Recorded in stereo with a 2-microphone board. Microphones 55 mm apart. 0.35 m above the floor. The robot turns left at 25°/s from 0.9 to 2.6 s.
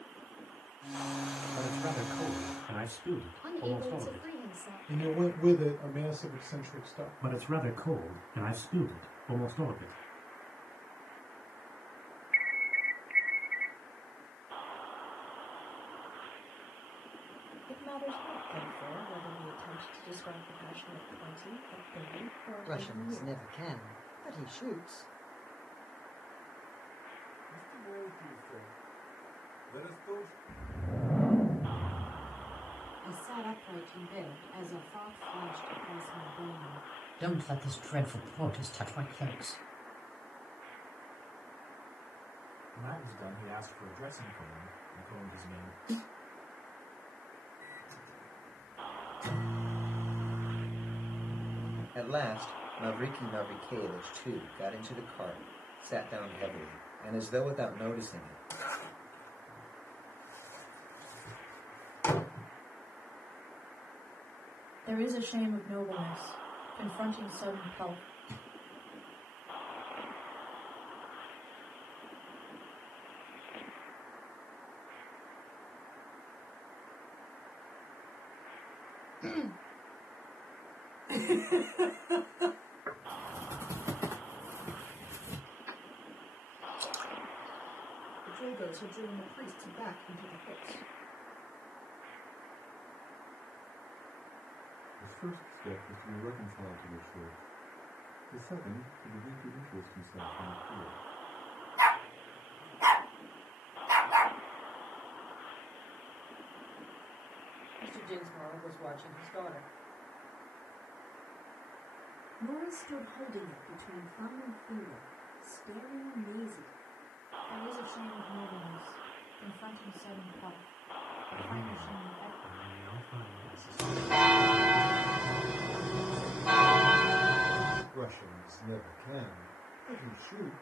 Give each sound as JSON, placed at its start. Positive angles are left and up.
{"t": 1.5, "sound": "a man speaking", "side_deg": -55, "distance_m": 2.5}
{"t": 3.4, "sound": "a woman speaking", "side_deg": -45, "distance_m": 1.1}
{"t": 4.9, "sound": "a man speaking", "side_deg": -35, "distance_m": 1.9}
{"t": 7.2, "sound": "a man speaking", "side_deg": -50, "distance_m": 3.0}
{"t": 12.3, "sound": "an alarm", "side_deg": -20, "distance_m": 0.7}
{"t": 17.7, "sound": "a woman speaking", "side_deg": 30, "distance_m": 1.5}
{"t": 22.7, "sound": "a man speaking", "side_deg": 15, "distance_m": 0.8}
{"t": 27.5, "sound": "a man speaking", "side_deg": 60, "distance_m": 2.5}
{"t": 30.5, "sound": "a whoosh", "side_deg": 10, "distance_m": 1.1}
{"t": 33.0, "sound": "a woman speaking", "side_deg": -40, "distance_m": 1.8}
{"t": 37.2, "sound": "a woman speaking", "side_deg": 5, "distance_m": 1.9}
{"t": 42.8, "sound": "a man speaking", "side_deg": -65, "distance_m": 3.5}
{"t": 45.9, "sound": "a snare drum", "side_deg": -65, "distance_m": 3.0}
{"t": 47.6, "sound": "a microwave", "side_deg": -55, "distance_m": 3.0}
{"t": 52.0, "sound": "a man speaking", "side_deg": -30, "distance_m": 1.4}
{"t": 58.5, "sound": "a zipper", "side_deg": 55, "distance_m": 2.5}
{"t": 64.9, "sound": "a woman speaking", "side_deg": -45, "distance_m": 2.0}
{"t": 68.3, "sound": "a drawer", "side_deg": -55, "distance_m": 2.5}
{"t": 79.2, "sound": "throat clearing", "side_deg": 20, "distance_m": 0.6}
{"t": 81.1, "sound": "a giggle", "side_deg": -70, "distance_m": 1.7}
{"t": 82.9, "sound": "footsteps", "side_deg": -80, "distance_m": 3.0}
{"t": 85.5, "sound": "keys jangling", "side_deg": -60, "distance_m": 2.0}
{"t": 86.8, "sound": "dripping", "side_deg": -45, "distance_m": 0.6}
{"t": 88.3, "sound": "a woman speaking", "side_deg": 45, "distance_m": 2.0}
{"t": 95.0, "sound": "a man speaking", "side_deg": -55, "distance_m": 2.5}
{"t": 101.8, "sound": "a dog barking", "side_deg": -75, "distance_m": 3.0}
{"t": 107.8, "sound": "a woman speaking", "side_deg": 20, "distance_m": 1.7}
{"t": 112.4, "sound": "a woman speaking", "side_deg": -60, "distance_m": 3.5}
{"t": 117.5, "sound": "a woman speaking", "side_deg": 60, "distance_m": 2.5}
{"t": 121.3, "sound": "a man speaking", "side_deg": -60, "distance_m": 3.5}
{"t": 123.8, "sound": "a bell", "side_deg": -20, "distance_m": 1.3}
{"t": 127.9, "sound": "a man speaking", "side_deg": -70, "distance_m": 3.5}